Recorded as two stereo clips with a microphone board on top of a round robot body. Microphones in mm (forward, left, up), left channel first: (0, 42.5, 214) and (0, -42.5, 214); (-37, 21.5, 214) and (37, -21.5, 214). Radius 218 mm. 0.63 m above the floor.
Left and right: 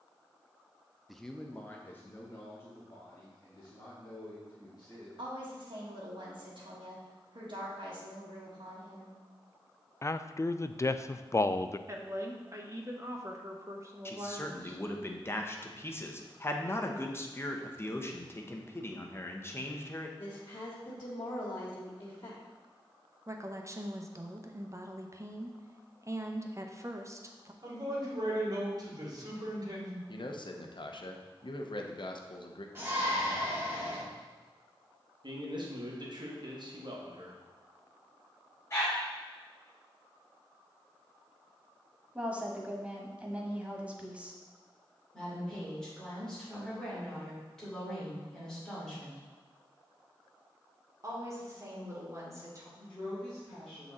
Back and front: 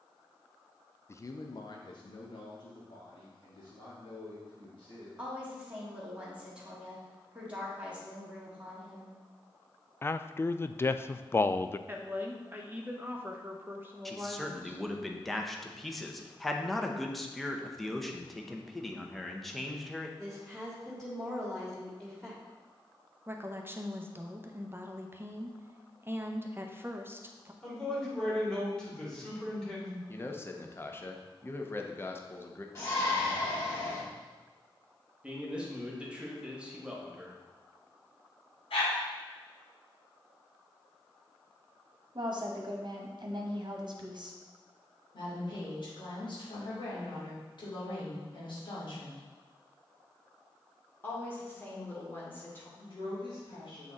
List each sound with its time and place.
1.1 s a man speaking: straight behind, 0.7 m; by 5.1 s 140° left, 3 m
5.2 s a woman speaking: 110° right, 2.0 m
10.0 s a man speaking: 110° left, 0.5 m
11.9 s a woman speaking: 75° right, 1.1 m
14.1 s a man speaking: 65° left, 1.0 m
20.2 s a woman speaking: 60° left, 1.5 m
23.3 s a woman speaking: 75° right, 1.0 m
27.6 s a man speaking: 130° right, 2.5 m
30.1 s a man speaking: 90° left, 0.9 m
32.8 s a shout: 155° right, 3 m
35.2 s a man speaking: 110° right, 1.6 m
38.7 s a dog barking: 150° left, 2.5 m
42.1 s a woman speaking: 15° right, 1.3 m
45.1 s a woman speaking: 175° left, 3 m
51.0 s a woman speaking: 145° right, 2.0 m
52.8 s a woman speaking: 170° left, 3 m